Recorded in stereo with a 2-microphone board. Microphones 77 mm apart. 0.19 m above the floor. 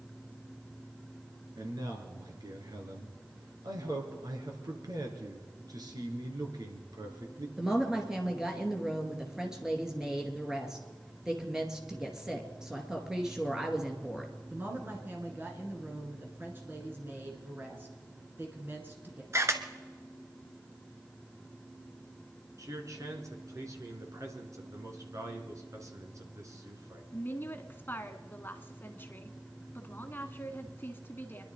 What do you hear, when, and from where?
1.6 s a man speaking: 60° right (ahead or behind), 3 m
7.6 s a woman speaking: 10° right (ahead or behind), 2.5 m
14.5 s a woman speaking: 30° right (ahead or behind), 3 m
19.3 s a camera shutter: 40° right (ahead or behind), 1.2 m
22.6 s a man speaking: 45° right (ahead or behind), 2.5 m
27.1 s a woman speaking: 30° left (ahead or behind), 1.5 m